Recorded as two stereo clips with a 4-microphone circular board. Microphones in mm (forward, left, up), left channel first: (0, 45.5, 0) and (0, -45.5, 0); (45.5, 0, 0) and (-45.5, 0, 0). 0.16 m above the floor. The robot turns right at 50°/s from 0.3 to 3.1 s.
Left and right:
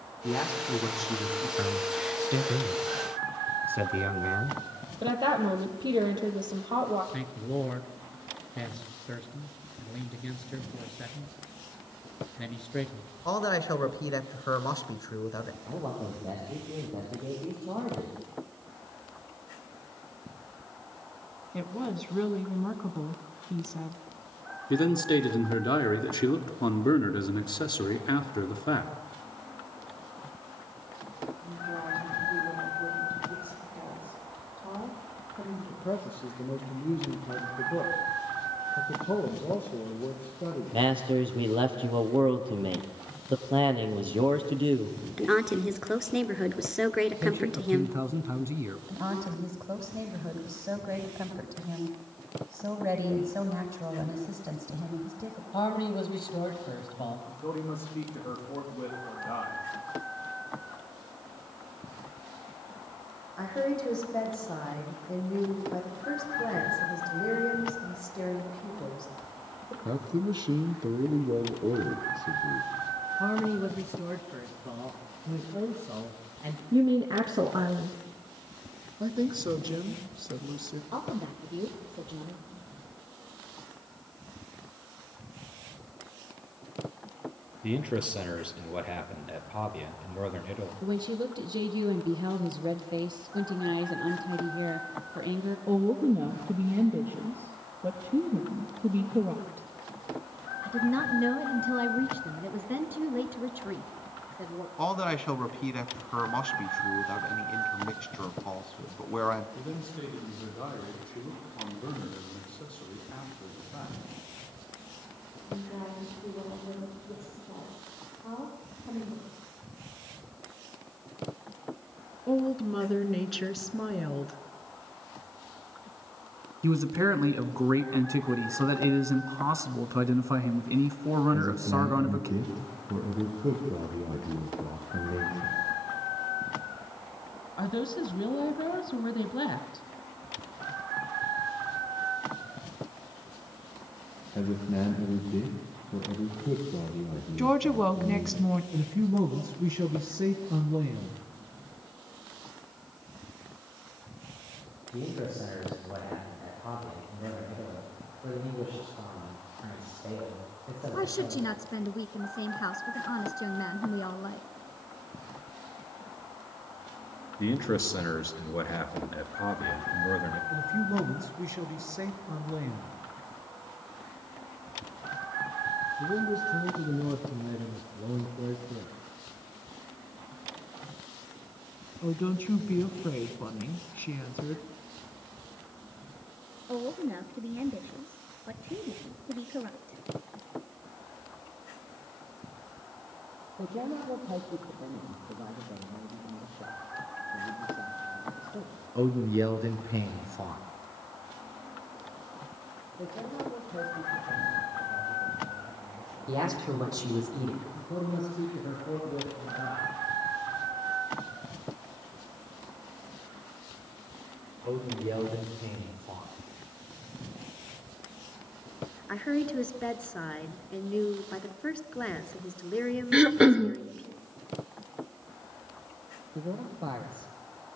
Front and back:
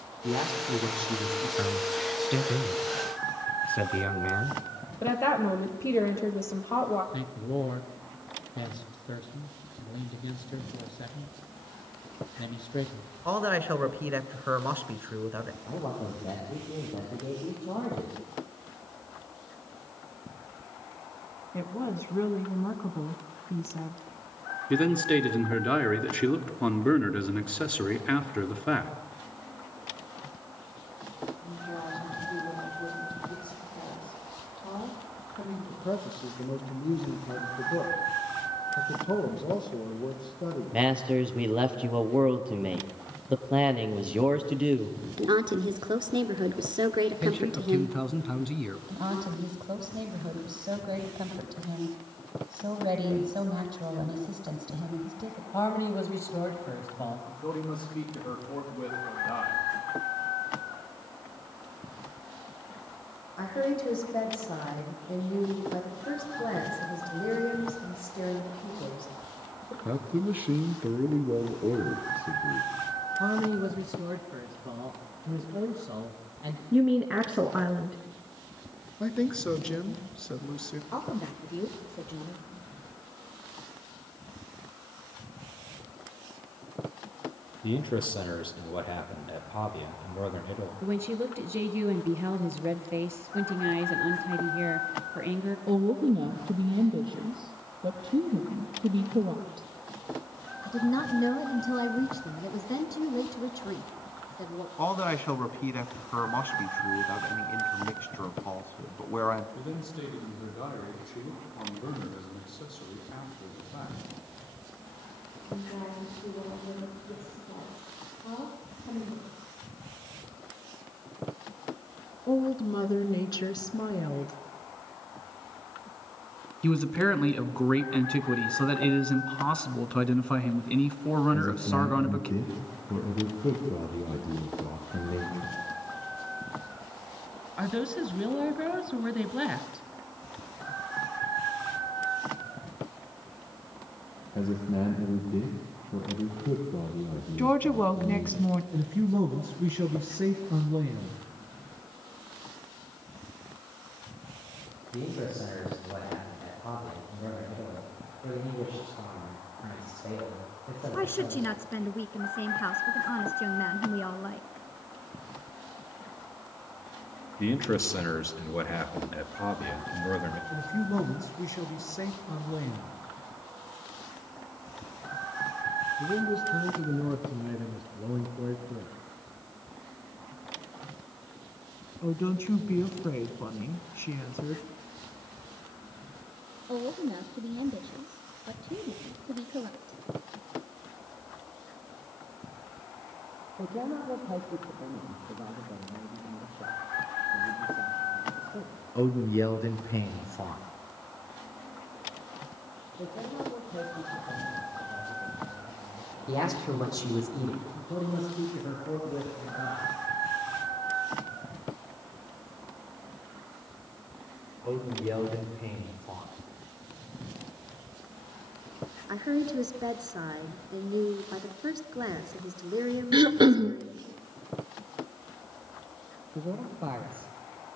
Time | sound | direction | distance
0.2 | a man speaking | 145° left | 6 m
1.6 | a man speaking | 130° right | 1.1 m
5.0 | a woman speaking | 55° right | 4 m
7.1 | a man speaking | 10° left | 2.5 m
13.2 | a man speaking | 120° left | 1.7 m
15.6 | a man speaking | 30° right | 6 m
21.5 | a woman speaking | 5° left | 1.6 m
24.7 | a man speaking | 75° left | 2.0 m
31.4 | a woman speaking | 20° right | 7.5 m
35.7 | a man speaking | 25° left | 4 m
40.7 | a man speaking | 105° right | 3 m
45.2 | a woman speaking | 175° right | 2.0 m
47.2 | a man speaking | 80° right | 1.4 m
48.9 | a woman speaking | 145° right | 5 m
55.5 | a man speaking | 50° left | 5.5 m
57.3 | a man speaking | 25° left | 8 m
63.4 | a woman speaking | 10° left | 9.5 m
69.8 | a man speaking | 115° right | 2.5 m
73.2 | a man speaking | 135° right | 2.5 m
76.7 | a woman speaking | 105° right | 1.7 m
79.0 | a woman speaking | 80° right | 2.5 m
80.9 | a woman speaking | 60° right | 4 m
87.6 | a man speaking | 10° right | 3 m
90.8 | a woman speaking | 120° right | 3 m
95.7 | a woman speaking | 155° right | 5 m
100.6 | a woman speaking | 25° right | 2 m
104.8 | a man speaking | 20° left | 1.3 m
109.5 | a man speaking | 15° left | 6 m
115.5 | a woman speaking | straight ahead | 9.5 m
122.3 | a woman speaking | straight ahead | 2 m
126.6 | a man speaking | 65° right | 1.8 m
131.3 | a man speaking | 50° right | 4 m
137.6 | a woman speaking | 100° left | 1.9 m
144.3 | a man speaking | 20° left | 4 m
147.4 | a woman speaking | 5° left | 1.4 m
148.7 | a man speaking | 120° right | 2.5 m
154.9 | a man speaking | 20° right | 9 m
160.9 | a woman speaking | 55° left | 1.6 m
167.4 | a man speaking | 45° left | 2.5 m
170.5 | a man speaking | 40° right | 2.5 m
176.0 | a man speaking | 100° right | 1.9 m
182.0 | a woman speaking | 35° left | 1.6 m
186.7 | a woman speaking | 155° right | 2.5 m
193.6 | a man speaking | 105° right | 5.5 m
198.9 | a man speaking | 45° right | 2.5 m
203.0 | a man speaking | 10° left | 9 m
206.3 | a man speaking | 45° right | 7.5 m
207.8 | a man speaking | 50° left | 9 m
214.6 | a man speaking | 75° right | 10 m
219.1 | a woman speaking | 165° left | 1.6 m
223.1 | throat clearing | 170° right | 1.2 m
226.3 | a man speaking | 110° right | 4.5 m